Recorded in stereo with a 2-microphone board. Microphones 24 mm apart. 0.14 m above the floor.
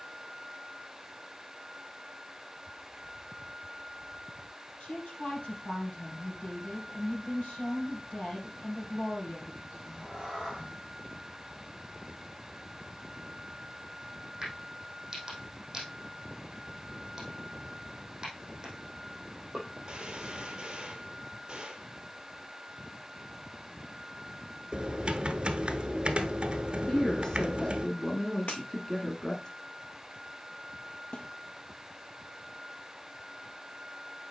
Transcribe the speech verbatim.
She had tried to find him, he waited, and he'd been shown the dead and the glory of the king. Here, said that good woman when she could get her breath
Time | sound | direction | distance
4.8 | a woman speaking | 60° left (ahead or behind) | 4 m
9.7 | a cat meowing | 10° left (ahead or behind) | 4 m
14.4 | a crack | 20° right (ahead or behind) | 3.5 m
19.9 | a gunshot | 35° right (ahead or behind) | 1.2 m
24.7 | typing on a keyboard | 45° right (ahead or behind) | 0.7 m
26.9 | a woman speaking | 25° left (ahead or behind) | 1.5 m
28.5 | breaking glass | 90° left | 2.0 m
31.1 | a snare drum | 40° left (ahead or behind) | 1.1 m